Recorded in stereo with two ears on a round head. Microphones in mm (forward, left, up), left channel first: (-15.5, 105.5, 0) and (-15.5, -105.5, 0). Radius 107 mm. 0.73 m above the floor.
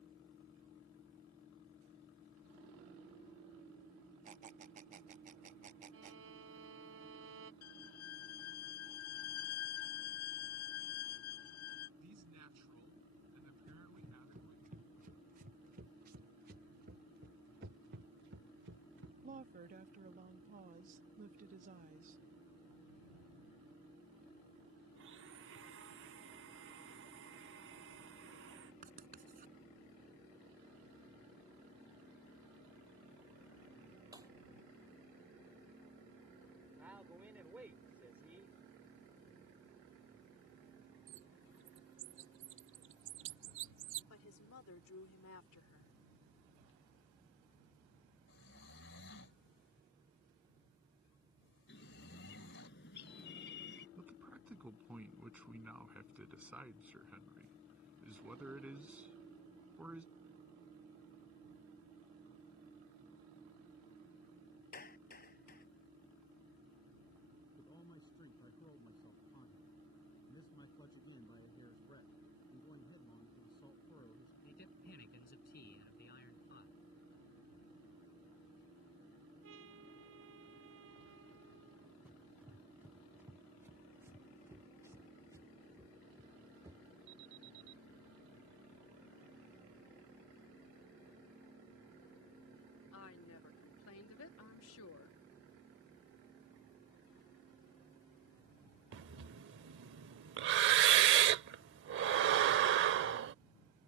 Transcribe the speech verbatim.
These natural and apparently adequate. Lawford, after a long pause, lifted his eyes. I'll go in and wait, says he. But his mother drew him after her. But the practical point which we now have to decide, Sir Henry, is whether it is or is strength, I hurled myself upon him. Missed my clutch again by a hair's breadth, and going headlong to the salt furrows. He dipped pannikins of tea out of the iron pot. I never complained of it, I'm sure.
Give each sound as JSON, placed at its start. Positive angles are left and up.
{"t": 4.2, "sound": "a squeak", "side_deg": -35}
{"t": 5.9, "sound": "a violin", "side_deg": -55}
{"t": 7.6, "sound": "a violin", "side_deg": 65}
{"t": 12.0, "sound": "a man speaking", "side_deg": -85}
{"t": 13.7, "sound": "running footsteps", "side_deg": -30}
{"t": 19.2, "sound": "a woman speaking", "side_deg": -35}
{"t": 24.9, "sound": "a blender", "side_deg": -50}
{"t": 28.8, "sound": "writing", "side_deg": -40}
{"t": 34.1, "sound": "breaking glass", "side_deg": -15}
{"t": 36.8, "sound": "a man speaking", "side_deg": -5}
{"t": 41.1, "sound": "a bird", "side_deg": -60}
{"t": 44.1, "sound": "a woman speaking", "side_deg": 70}
{"t": 48.3, "sound": "snoring", "side_deg": 55}
{"t": 51.7, "sound": "a bird", "side_deg": 50}
{"t": 54.0, "sound": "a man speaking", "side_deg": -5}
{"t": 64.7, "sound": "a clap", "side_deg": 40}
{"t": 67.6, "sound": "a man speaking", "side_deg": 20}
{"t": 74.4, "sound": "a man speaking", "side_deg": 40}
{"t": 79.4, "sound": "a trumpet", "side_deg": -55}
{"t": 82.0, "sound": "running footsteps", "side_deg": -5}
{"t": 87.1, "sound": "an alarm", "side_deg": -80}
{"t": 92.9, "sound": "a woman speaking", "side_deg": 60}
{"t": 98.9, "sound": "breathing", "side_deg": -50}